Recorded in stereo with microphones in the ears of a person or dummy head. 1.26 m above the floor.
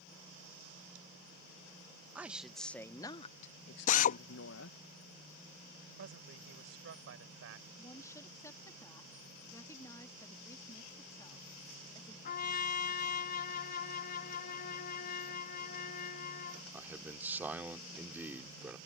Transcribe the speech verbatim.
I should say not, exclaimed Nora. Presently he was struck by the fact. One should accept the fact, recognize that it is myth itself, as a I have been silent indeed, but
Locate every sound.
2.1 s a woman speaking: 10° right (ahead or behind); by 4.8 s 75° left (ahead or behind)
3.9 s a drill: 45° left (ahead or behind)
6.0 s a man speaking: 75° right (ahead or behind)
7.8 s a woman speaking: 15° left (ahead or behind)
12.2 s a trumpet: 50° left (ahead or behind)
16.7 s a man speaking: 10° right (ahead or behind)